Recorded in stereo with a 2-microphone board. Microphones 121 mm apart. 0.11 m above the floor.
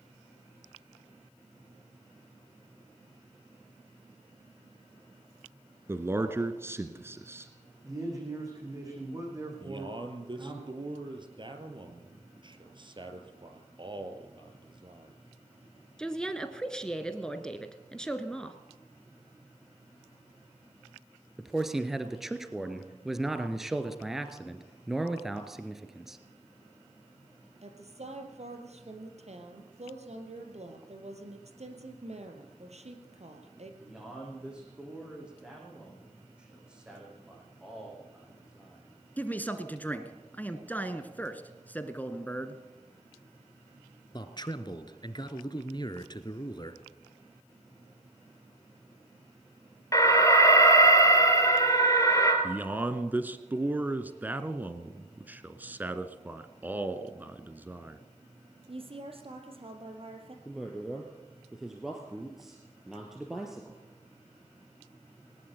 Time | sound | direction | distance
5.9 | a man speaking | 20° right (ahead or behind) | 1.2 m
7.8 | a man speaking | 30° right (ahead or behind) | 8 m
9.6 | a man speaking | 40° right (ahead or behind) | 2.5 m
16.0 | a woman speaking | 5° left (ahead or behind) | 1.2 m
21.4 | a man speaking | 5° right (ahead or behind) | 1.6 m
27.6 | a woman speaking | 65° right (ahead or behind) | 3.5 m
33.8 | a man speaking | 5° right (ahead or behind) | 7.5 m
39.2 | a man speaking | 15° left (ahead or behind) | 1.5 m
44.1 | a man speaking | 35° left (ahead or behind) | 1.4 m
49.9 | an alarm | 25° left (ahead or behind) | 3 m
52.4 | a man speaking | 15° right (ahead or behind) | 1.1 m
58.7 | a woman speaking | 50° right (ahead or behind) | 3.5 m
60.5 | a woman speaking | 5° right (ahead or behind) | 2 m